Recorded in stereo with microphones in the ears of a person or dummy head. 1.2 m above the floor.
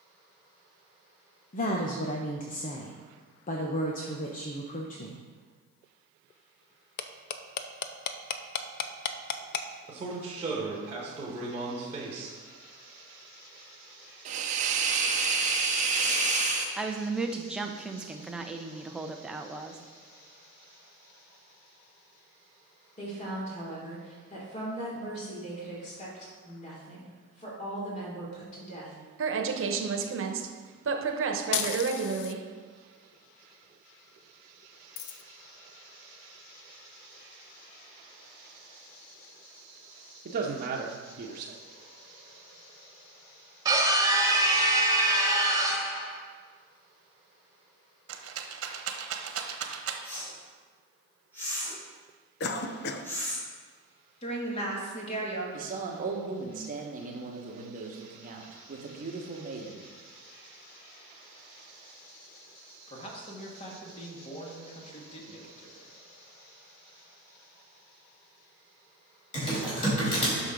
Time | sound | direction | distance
1.5 | a woman speaking | 40° left (ahead or behind) | 0.7 m
7.0 | cutlery clinking | 55° left (ahead or behind) | 0.5 m
9.9 | a man speaking | 10° right (ahead or behind) | 1.4 m
14.2 | a hiss | 40° right (ahead or behind) | 0.7 m
16.8 | a woman speaking | 5° right (ahead or behind) | 0.7 m
23.0 | a woman speaking | 40° left (ahead or behind) | 3 m
29.2 | a woman speaking | 70° right (ahead or behind) | 1.1 m
31.5 | dishes clattering | 75° left (ahead or behind) | 0.5 m
35.0 | a dropped coin | 45° left (ahead or behind) | 1.0 m
40.2 | a man speaking | 50° right (ahead or behind) | 0.8 m
43.6 | a scream | 20° right (ahead or behind) | 1.5 m
48.1 | a rattle | 75° right (ahead or behind) | 1.1 m
50.0 | a whoosh | 15° left (ahead or behind) | 4 m
52.4 | a cough | 50° left (ahead or behind) | 0.7 m
54.2 | a woman speaking | 40° left (ahead or behind) | 2 m
55.5 | a man speaking | 40° right (ahead or behind) | 1.3 m
62.9 | a man speaking | 40° left (ahead or behind) | 1.7 m
69.3 | typing on a keyboard | 40° left (ahead or behind) | 4 m